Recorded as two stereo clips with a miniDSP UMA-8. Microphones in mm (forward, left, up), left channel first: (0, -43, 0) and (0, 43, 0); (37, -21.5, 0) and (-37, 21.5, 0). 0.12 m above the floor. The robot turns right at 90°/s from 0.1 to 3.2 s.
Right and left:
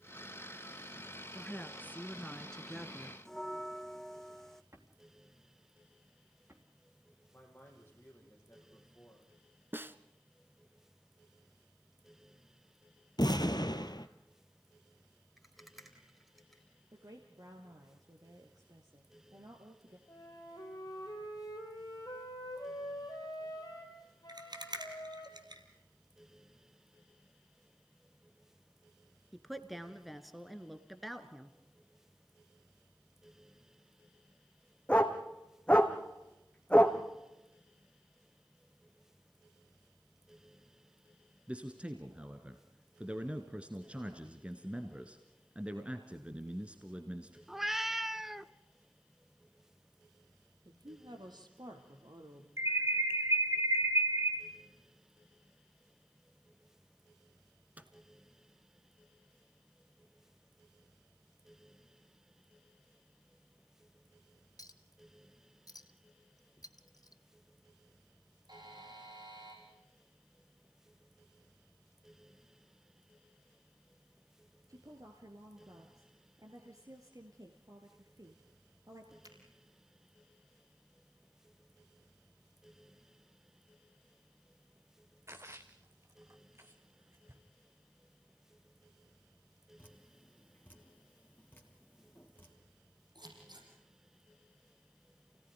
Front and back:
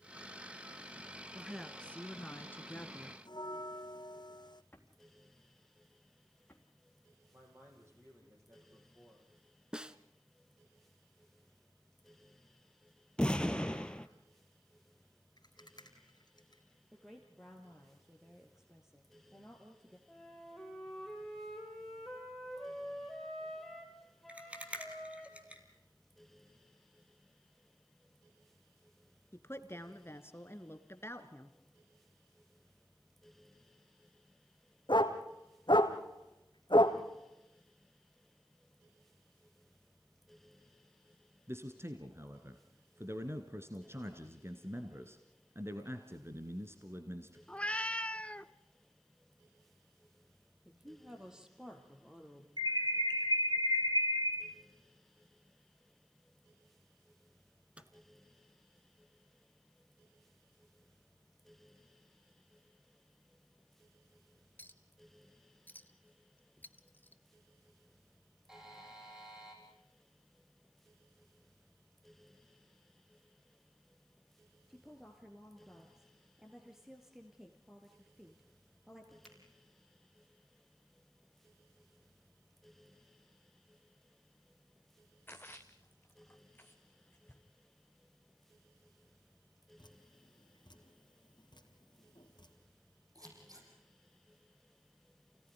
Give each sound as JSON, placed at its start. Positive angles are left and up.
{"t": 1.4, "sound": "a woman speaking", "azimuth_deg": -130, "distance_m": 1.4}
{"t": 3.2, "sound": "a bell", "azimuth_deg": -5, "distance_m": 1.2}
{"t": 4.7, "sound": "a drawer", "azimuth_deg": 35, "distance_m": 3.5}
{"t": 7.3, "sound": "a man speaking", "azimuth_deg": -150, "distance_m": 5.5}
{"t": 9.7, "sound": "a snare drum", "azimuth_deg": 85, "distance_m": 0.8}
{"t": 13.2, "sound": "an explosion", "azimuth_deg": -105, "distance_m": 1.1}
{"t": 15.4, "sound": "a rattle", "azimuth_deg": 0, "distance_m": 4.0}
{"t": 16.9, "sound": "a woman speaking", "azimuth_deg": 65, "distance_m": 2.5}
{"t": 20.1, "sound": "a flute", "azimuth_deg": -120, "distance_m": 4.0}
{"t": 24.3, "sound": "a rattle", "azimuth_deg": 80, "distance_m": 2.5}
{"t": 29.3, "sound": "a woman speaking", "azimuth_deg": 0, "distance_m": 1.5}
{"t": 34.9, "sound": "a dog barking", "azimuth_deg": -15, "distance_m": 2.0}
{"t": 41.5, "sound": "a man speaking", "azimuth_deg": 150, "distance_m": 1.5}
{"t": 47.5, "sound": "a cat meowing", "azimuth_deg": 10, "distance_m": 0.5}
{"t": 50.6, "sound": "a woman speaking", "azimuth_deg": 70, "distance_m": 3.5}
{"t": 52.6, "sound": "an alarm", "azimuth_deg": 140, "distance_m": 4.5}
{"t": 57.8, "sound": "a microwave", "azimuth_deg": 110, "distance_m": 1.4}
{"t": 64.6, "sound": "a clink", "azimuth_deg": -90, "distance_m": 1.0}
{"t": 68.5, "sound": "a buzzer", "azimuth_deg": 70, "distance_m": 5.5}
{"t": 74.7, "sound": "a woman speaking", "azimuth_deg": 65, "distance_m": 2.0}
{"t": 79.2, "sound": "a finger snap", "azimuth_deg": 60, "distance_m": 4.0}
{"t": 85.3, "sound": "a splash", "azimuth_deg": 35, "distance_m": 1.8}
{"t": 89.8, "sound": "dripping", "azimuth_deg": -25, "distance_m": 3.5}
{"t": 93.2, "sound": "scissors", "azimuth_deg": 110, "distance_m": 6.0}